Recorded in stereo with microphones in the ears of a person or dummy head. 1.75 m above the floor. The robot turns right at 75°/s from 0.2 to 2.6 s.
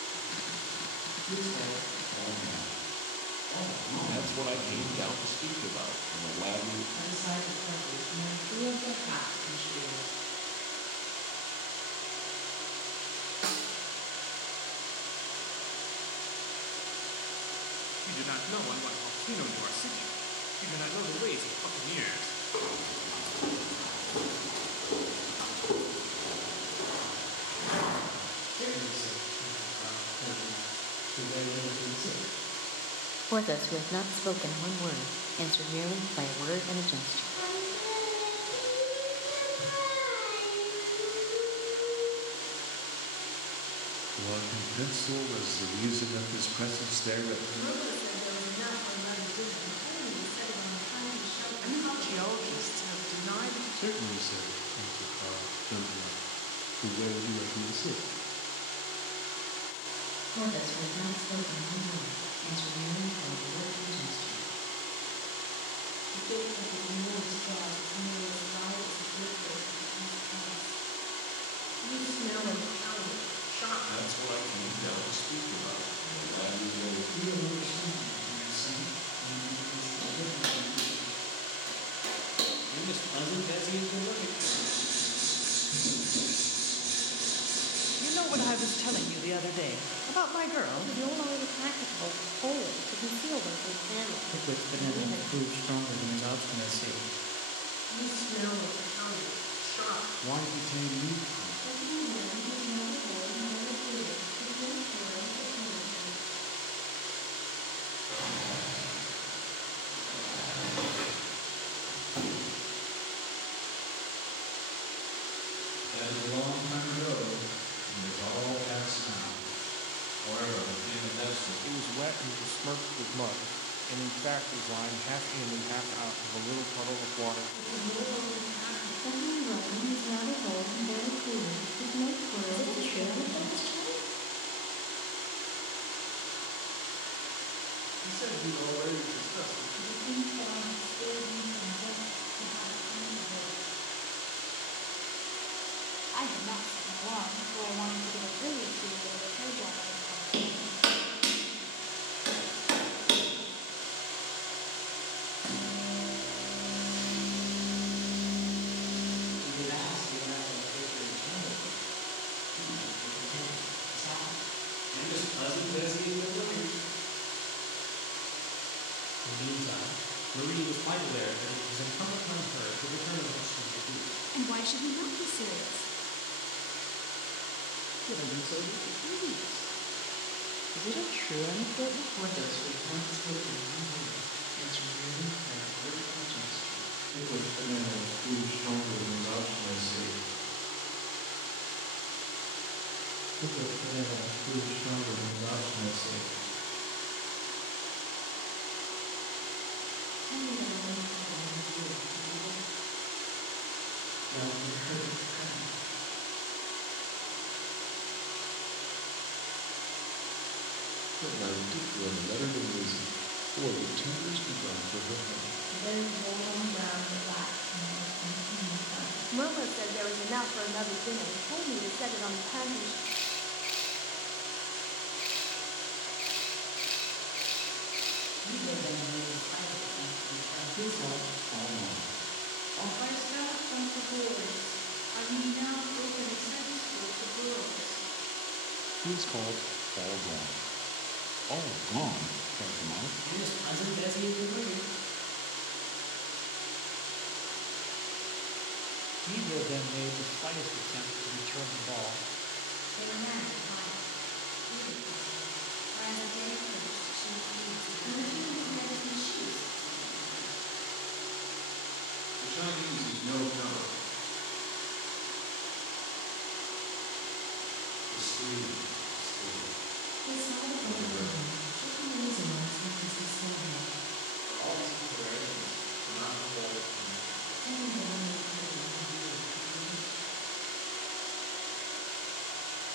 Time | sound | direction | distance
1.3 | a man speaking | 5° left | 4 m
4.1 | a man speaking | 10° right (ahead or behind) | 0.8 m
6.9 | a woman speaking | 40° right (ahead or behind) | 3 m
13.4 | a snare drum | 55° right (ahead or behind) | 0.6 m
18.1 | a man speaking | 65° left (ahead or behind) | 0.8 m
22.5 | breathing | 65° left (ahead or behind) | 1.7 m
28.5 | a man speaking | 50° left (ahead or behind) | 1.8 m
33.3 | a woman speaking | 15° left (ahead or behind) | 0.6 m
37.4 | singing | 80° left | 1.6 m
44.2 | a man speaking | 45° right (ahead or behind) | 0.9 m
47.5 | a woman speaking | 75° left (ahead or behind) | 1.9 m
51.6 | a woman speaking | 65° right (ahead or behind) | 1.0 m
53.8 | a man speaking | 65° left (ahead or behind) | 0.6 m
60.4 | a woman speaking | 40° left (ahead or behind) | 2.5 m
66.1 | a woman speaking | 55° left (ahead or behind) | 1.4 m
71.8 | a woman speaking | 15° left (ahead or behind) | 2.5 m
73.9 | a man speaking | 80° left | 1.5 m
77.1 | a man speaking | 70° left (ahead or behind) | 2.5 m
80.0 | hammering | 65° right (ahead or behind) | 2.5 m
82.7 | a man speaking | 50° left (ahead or behind) | 1.3 m
84.4 | scissors | 70° right (ahead or behind) | 4.5 m
88.0 | a woman speaking | 45° left (ahead or behind) | 0.6 m
90.7 | a woman speaking | 10° right (ahead or behind) | 0.8 m
94.3 | a man speaking | 45° right (ahead or behind) | 0.9 m
97.9 | a woman speaking | 75° left (ahead or behind) | 1.4 m
100.2 | a man speaking | 35° left (ahead or behind) | 0.7 m
101.6 | a woman speaking | 50° right (ahead or behind) | 3 m
108.1 | a drawer | 5° left (ahead or behind) | 1.9 m
112.1 | a squeak | 15° right (ahead or behind) | 3 m
115.8 | a man speaking | 20° left (ahead or behind) | 4 m
121.6 | a man speaking | 30° right (ahead or behind) | 0.5 m
127.5 | a woman speaking | 80° left | 1.6 m
129.0 | a woman speaking | 20° left (ahead or behind) | 1.1 m
132.5 | a woman speaking | 40° left (ahead or behind) | 1.1 m
138.0 | a man speaking | 70° right (ahead or behind) | 1.7 m
139.8 | a woman speaking | 50° left (ahead or behind) | 5 m
146.1 | a woman speaking | 10° left (ahead or behind) | 1.1 m
150.3 | hammering | 60° right (ahead or behind) | 1.9 m
155.4 | a microwave | 25° right (ahead or behind) | 3 m
159.4 | a man speaking | 70° left (ahead or behind) | 4 m
164.9 | a man speaking | 65° left (ahead or behind) | 5 m
169.2 | a man speaking | 50° left (ahead or behind) | 1.1 m
174.3 | a woman speaking | 55° left (ahead or behind) | 0.6 m
178.1 | a man speaking | 45° left (ahead or behind) | 0.7 m
180.8 | a woman speaking | 10° left (ahead or behind) | 0.7 m
182.2 | a woman speaking | centre (ahead or behind) | 2.5 m
187.1 | a man speaking | 30° right (ahead or behind) | 4 m
193.4 | a man speaking | 60° right (ahead or behind) | 1.5 m
200.3 | a woman speaking | 90° right | 4 m
204.3 | a man speaking | 85° right | 3.5 m
211.2 | a man speaking | 35° right (ahead or behind) | 1.3 m
215.7 | a woman speaking | 20° right (ahead or behind) | 1.4 m
219.3 | a woman speaking | 10° right (ahead or behind) | 0.8 m
223.1 | a camera shutter | 10° left (ahead or behind) | 0.8 m
228.4 | a man speaking | 55° left (ahead or behind) | 3 m
230.8 | a man speaking | 20° right (ahead or behind) | 3.5 m
233.0 | a woman speaking | 55° right (ahead or behind) | 2 m
239.0 | a man speaking | centre (ahead or behind) | 0.7 m
243.2 | a man speaking | 90° right | 2 m
249.3 | a man speaking | 5° right (ahead or behind) | 1.0 m
253.0 | a woman speaking | 65° left (ahead or behind) | 1.6 m
258.0 | a woman speaking | 55° left (ahead or behind) | 4 m
262.4 | a man speaking | 85° right | 3.5 m
268.1 | a man speaking | 25° left (ahead or behind) | 3 m
270.3 | a woman speaking | 75° right (ahead or behind) | 1.5 m
274.5 | a man speaking | 70° right (ahead or behind) | 3.5 m
277.6 | a woman speaking | 55° right (ahead or behind) | 2 m